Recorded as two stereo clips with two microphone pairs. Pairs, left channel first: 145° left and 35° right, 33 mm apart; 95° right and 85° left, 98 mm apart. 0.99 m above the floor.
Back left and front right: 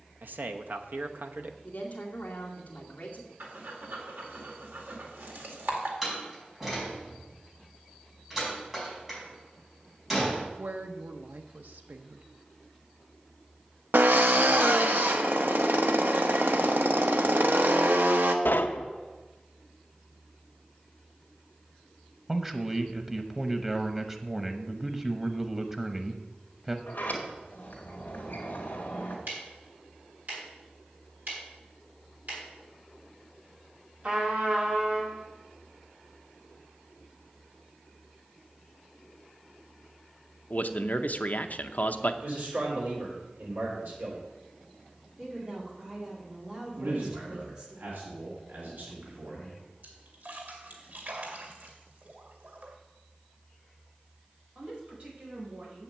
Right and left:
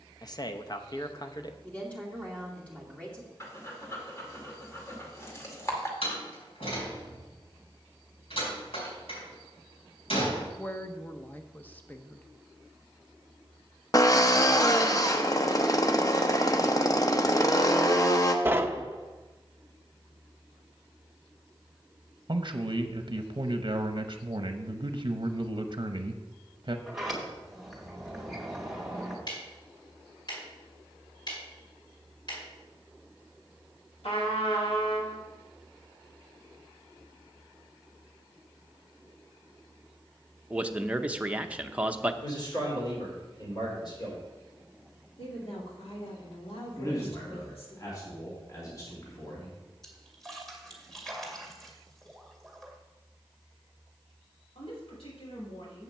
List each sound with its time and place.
0.2 s a man speaking: 50° right, 0.8 m
1.6 s a woman speaking: 165° right, 2.5 m
3.4 s breathing: 35° right, 2.0 m
6.0 s a door slam: 110° right, 5 m
10.6 s a woman speaking: 25° right, 0.8 m
13.9 s a drill: 40° right, 0.8 m
18.4 s knocking: 155° left, 0.5 m
22.3 s a man speaking: 50° left, 0.8 m
26.9 s a sliding door: 175° left, 2 m
29.3 s ticking: 55° right, 4 m
34.0 s a trumpet: 80° right, 2 m
40.5 s a man speaking: 160° left, 0.7 m
42.2 s a man speaking: 55° right, 4 m
45.2 s a woman speaking: 95° right, 2.5 m
46.8 s a man speaking: 40° right, 2.5 m
49.8 s a splash: 5° right, 2 m
54.5 s a woman speaking: 80° right, 5 m